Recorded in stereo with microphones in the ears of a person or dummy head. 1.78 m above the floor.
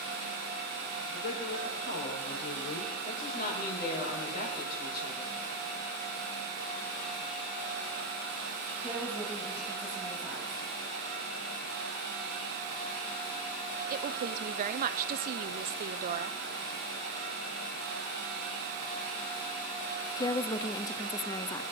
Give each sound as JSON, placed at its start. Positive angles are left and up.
{"t": 1.1, "sound": "a man speaking", "side_deg": 75, "distance_m": 6.5}
{"t": 3.0, "sound": "a woman speaking", "side_deg": 50, "distance_m": 6.0}
{"t": 8.8, "sound": "a woman speaking", "side_deg": -10, "distance_m": 3.5}
{"t": 13.9, "sound": "a woman speaking", "side_deg": -45, "distance_m": 0.8}
{"t": 20.2, "sound": "a woman speaking", "side_deg": 20, "distance_m": 0.8}